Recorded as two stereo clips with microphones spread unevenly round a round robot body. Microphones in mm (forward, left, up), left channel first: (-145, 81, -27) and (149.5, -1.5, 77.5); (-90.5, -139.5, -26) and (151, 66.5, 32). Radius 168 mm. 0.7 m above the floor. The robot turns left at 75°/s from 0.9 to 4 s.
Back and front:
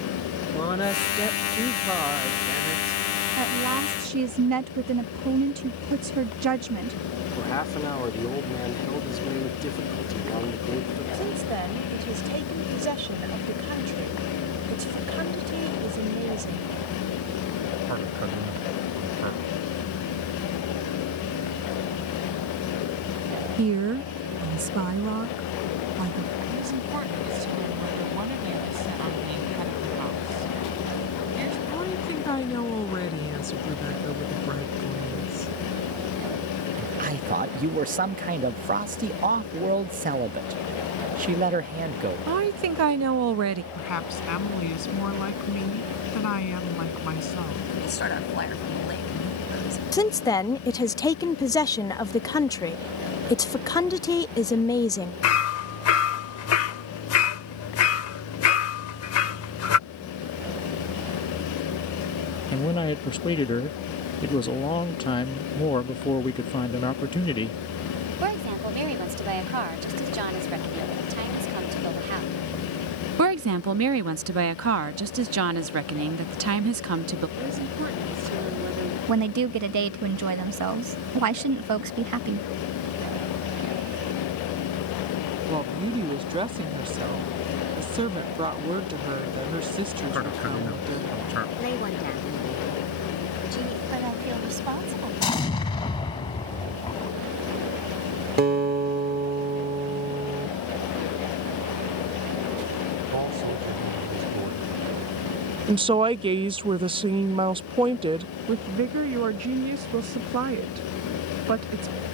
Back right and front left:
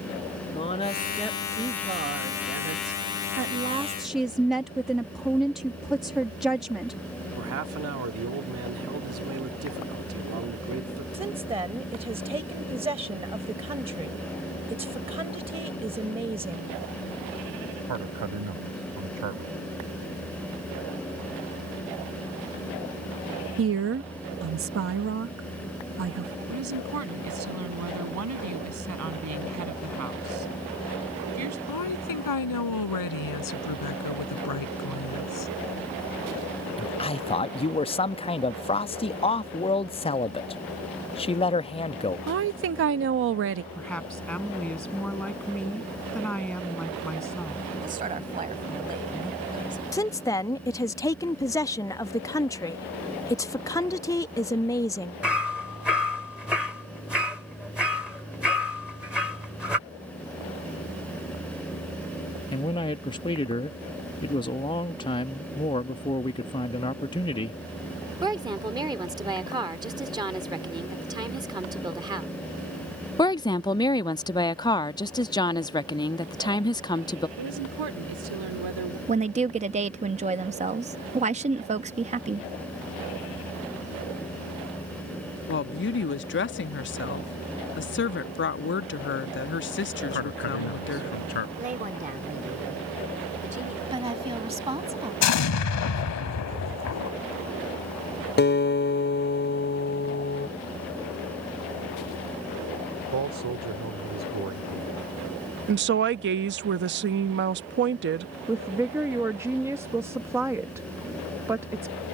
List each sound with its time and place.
0.5 s a woman speaking: 175° right; by 3.0 s 25° left
3.4 s a woman speaking: 10° right; by 7.0 s 55° right
7.4 s a man speaking: 95° left
11.1 s a woman speaking: 35° right
17.9 s a man speaking: 15° left
23.6 s a woman speaking: 15° left
26.5 s a woman speaking: 5° left
31.7 s a woman speaking: 115° right
36.8 s a man speaking: 90° right
42.3 s a woman speaking: 15° left
43.7 s a woman speaking: 135° left
47.8 s a woman speaking: 110° left
49.9 s a woman speaking: 170° left
55.2 s hammering: 130° left
62.5 s a man speaking: 175° left
68.2 s a woman speaking: 40° right
73.2 s a woman speaking: 70° right
77.4 s a woman speaking: 40° left
79.1 s a woman speaking: 30° right
85.5 s a woman speaking: 100° right
90.1 s a man speaking: 140° right
91.6 s a woman speaking: 115° left
93.9 s a woman speaking: 35° right
95.2 s an explosion: 105° right
98.4 s a guitar: 85° right
103.1 s a man speaking: 5° left
105.7 s a woman speaking: 80° left
108.5 s a woman speaking: 50° right